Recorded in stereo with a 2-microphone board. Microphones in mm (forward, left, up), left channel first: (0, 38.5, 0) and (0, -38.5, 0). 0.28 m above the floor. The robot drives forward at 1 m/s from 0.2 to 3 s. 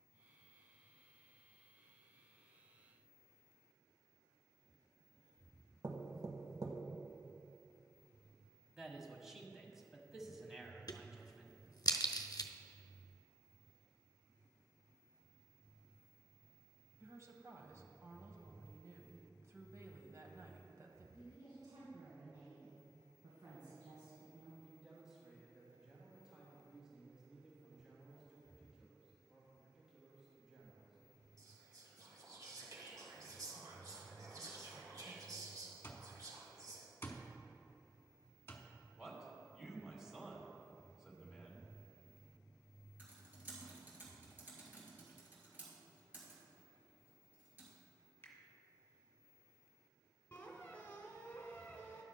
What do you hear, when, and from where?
5.8 s knocking: 50° right (ahead or behind), 1.0 m
8.8 s a man speaking: 5° right (ahead or behind), 1.4 m
10.9 s a crack: 60° left (ahead or behind), 0.6 m
17.0 s a woman speaking: 45° right (ahead or behind), 1.2 m
21.1 s a woman speaking: 60° right (ahead or behind), 2.5 m
24.6 s a man speaking: 5° right (ahead or behind), 1.9 m
31.4 s whispering: 50° right (ahead or behind), 1.6 m
35.8 s an alarm clock: 30° left (ahead or behind), 0.9 m
39.0 s a man speaking: 5° right (ahead or behind), 2 m
43.0 s typing on a keyboard: 25° right (ahead or behind), 3 m
48.2 s a finger snap: 30° left (ahead or behind), 1.8 m
50.3 s a squeak: 25° left (ahead or behind), 1.4 m